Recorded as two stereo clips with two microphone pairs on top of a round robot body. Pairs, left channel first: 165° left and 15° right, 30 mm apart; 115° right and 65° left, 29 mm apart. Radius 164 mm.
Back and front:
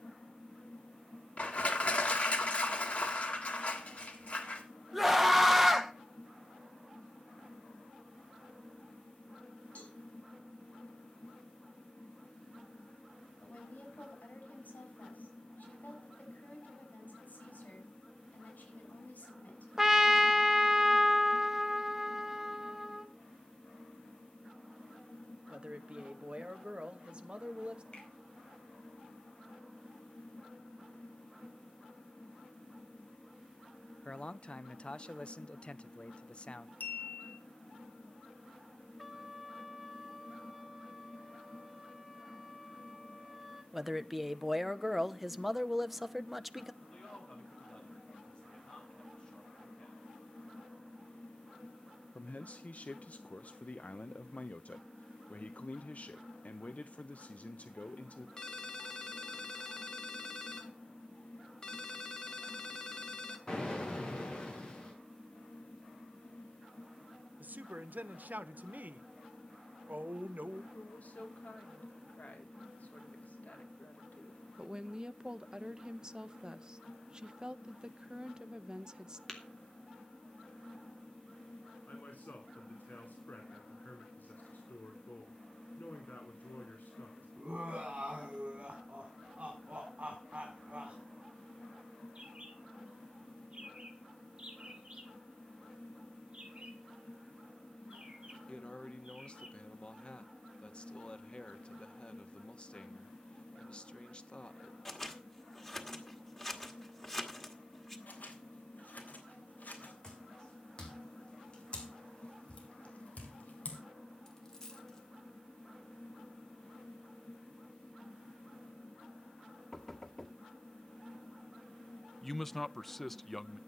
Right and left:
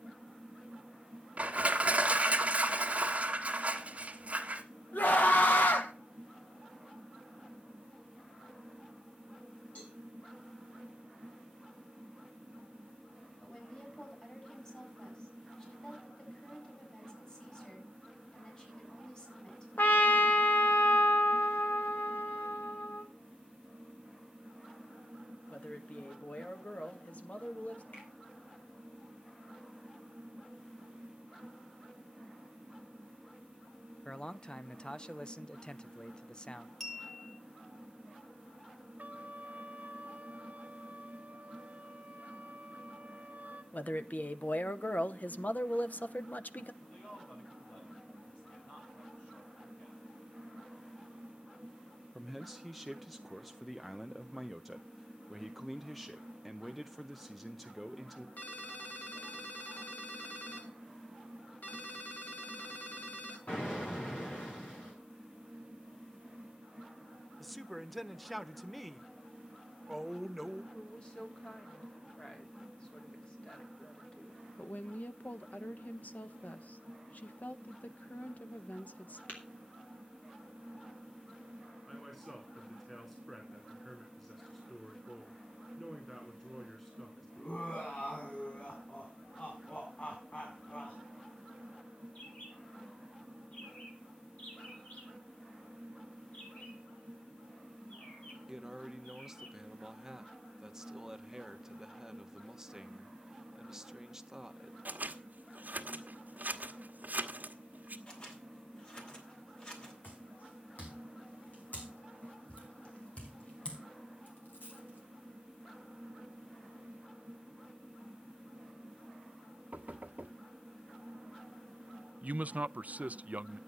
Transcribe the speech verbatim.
Whether it be a boy or a girl, his mother will accept. For a long time, Natasha listened attentively to the sound. Whether it be a boy or a girl, his mother will have suffered much because... From hence he shaped his course for the island of Mayotte, where he cleaned his ship and waited for the season to go into... The superintendent shouted to me, "Oh no!" Who was so kind?" he cried, sort of ecstatic gratitude. But when Leopold uttered himself thus, she felt that the current of events had... I myself had the tale spread that the hermit possessed a store of gold, knowing that would draw your stomach. He had already noticed the Panama hat that still had hair to the head of the mustanger, and a strange thought had... You must not persist, young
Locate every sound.
1.4 s crushing: 115° left, 1.6 m
4.9 s a scream: 105° right, 2.0 m
9.8 s a cowbell: 150° right, 6 m
13.4 s a woman speaking: 170° right, 7.5 m
19.8 s a trumpet: 90° right, 0.9 m
25.5 s a man speaking: 70° right, 1.5 m
27.9 s a finger snap: 135° right, 6 m
34.0 s a man speaking: 175° right, 1.2 m
36.8 s a clink: 165° left, 1.6 m
39.0 s a trumpet: 75° left, 1.8 m
43.7 s a man speaking: 110° right, 1.0 m
46.8 s a man speaking: 130° right, 7.5 m
52.1 s a man speaking: 150° left, 0.9 m
58.4 s a ringtone: 125° right, 0.8 m
63.5 s an explosion: 130° right, 7.5 m
67.4 s a woman speaking: 15° right, 1.1 m
70.7 s a woman speaking: 170° right, 3.5 m
74.6 s a woman speaking: 80° right, 0.9 m
79.3 s tapping: 110° right, 3 m
81.9 s a man speaking: 165° left, 3.5 m
87.4 s laughter: 60° right, 3 m
92.2 s a bird: 70° right, 2.5 m
98.5 s a man speaking: 130° left, 1.6 m
104.8 s scissors: 85° left, 1.5 m
108.1 s scissors: 165° right, 3.5 m
110.0 s footsteps: 130° right, 4 m; by 113.8 s 160° right, 1.8 m
114.3 s a dropped coin: 120° right, 2 m
119.7 s knocking: 90° left, 1.5 m
122.2 s a man speaking: 90° left, 0.5 m